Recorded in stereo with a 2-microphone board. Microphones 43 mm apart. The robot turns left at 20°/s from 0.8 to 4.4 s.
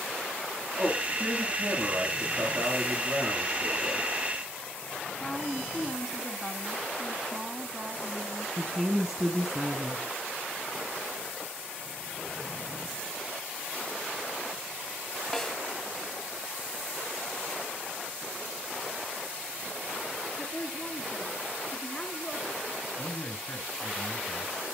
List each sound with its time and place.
0.8 s a man speaking: 20° right, 9 m; by 4.1 s 85° right, 9 m
5.2 s a woman speaking: 15° right (ahead or behind), 2 m
8.6 s a woman speaking: 20° right (ahead or behind), 1.9 m
15.3 s a snare drum: 5° left (ahead or behind), 1.3 m
20.4 s a woman speaking: 10° left (ahead or behind), 3 m
23.0 s a man speaking: 40° left (ahead or behind), 2 m